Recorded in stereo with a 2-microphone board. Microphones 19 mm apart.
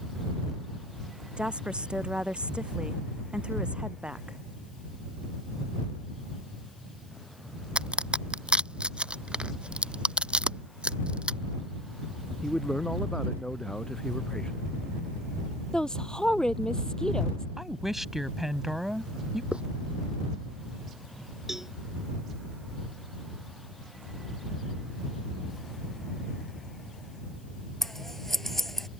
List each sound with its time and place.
1.4 s a woman speaking: 65° right (ahead or behind); by 4.4 s 85° right
7.8 s a crack: 75° right (ahead or behind)
12.4 s a man speaking: 50° left (ahead or behind)
15.7 s a woman speaking: 45° left (ahead or behind)
17.6 s a woman speaking: 15° right (ahead or behind)
19.5 s a hiss: 80° right
21.5 s a cowbell: 20° right (ahead or behind)
27.8 s scissors: 15° left (ahead or behind)